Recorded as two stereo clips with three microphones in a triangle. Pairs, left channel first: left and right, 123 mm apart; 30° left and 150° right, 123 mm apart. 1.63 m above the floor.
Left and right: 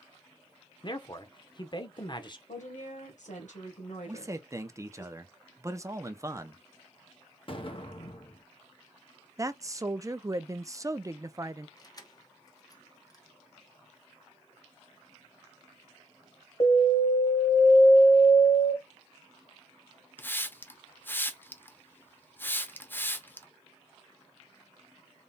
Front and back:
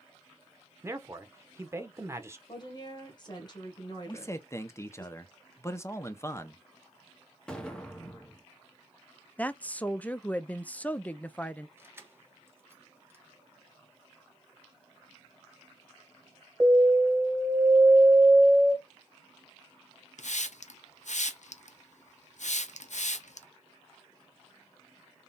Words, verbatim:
Therefore, he begged the magistrate. Engineer sent to reconnoiter. We say thanks to each other, but it's all in fun. That soldier who had been so dignified and...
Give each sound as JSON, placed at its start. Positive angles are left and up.
{"t": 0.8, "sound": "a man speaking", "azimuth_deg": 140, "distance_m": 0.9}
{"t": 2.5, "sound": "a woman speaking", "azimuth_deg": 80, "distance_m": 1.8}
{"t": 4.1, "sound": "a man speaking", "azimuth_deg": -35, "distance_m": 0.8}
{"t": 7.5, "sound": "an explosion", "azimuth_deg": 110, "distance_m": 1.1}
{"t": 9.4, "sound": "a woman speaking", "azimuth_deg": -45, "distance_m": 0.5}
{"t": 11.8, "sound": "keys jangling", "azimuth_deg": 145, "distance_m": 1.1}
{"t": 16.6, "sound": "an alarm", "azimuth_deg": 135, "distance_m": 1.8}
{"t": 20.2, "sound": "a hiss", "azimuth_deg": 15, "distance_m": 0.7}